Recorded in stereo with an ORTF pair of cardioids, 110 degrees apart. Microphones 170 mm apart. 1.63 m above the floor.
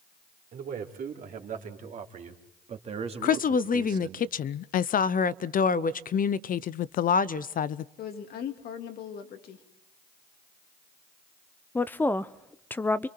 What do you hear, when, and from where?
0.5 s a man speaking: 60° right, 3.5 m; by 4.2 s 20° right, 2 m
3.2 s a woman speaking: 55° left, 0.6 m
8.0 s a woman speaking: 65° left, 2.5 m
11.8 s a woman speaking: 10° left, 0.5 m